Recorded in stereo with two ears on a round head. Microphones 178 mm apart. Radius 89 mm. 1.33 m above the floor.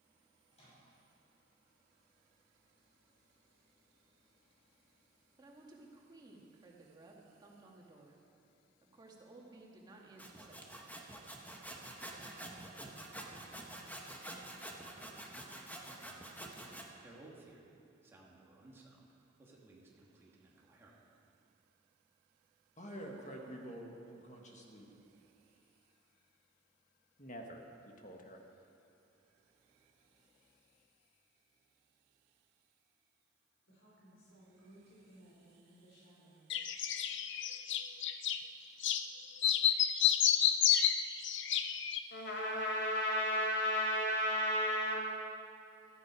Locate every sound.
0.5 s a microwave: 35° left (ahead or behind), 6.5 m
5.4 s a woman speaking: 20° right (ahead or behind), 2 m
10.2 s sawing: 10° left (ahead or behind), 1.3 m
17.0 s a man speaking: 15° right (ahead or behind), 2.5 m
22.8 s a man speaking: 40° left (ahead or behind), 1.7 m
27.2 s a man speaking: 45° left (ahead or behind), 1.6 m
33.7 s a woman speaking: 75° left (ahead or behind), 4.5 m
36.5 s a bird: 70° left (ahead or behind), 0.6 m
42.1 s a trumpet: 65° left (ahead or behind), 2 m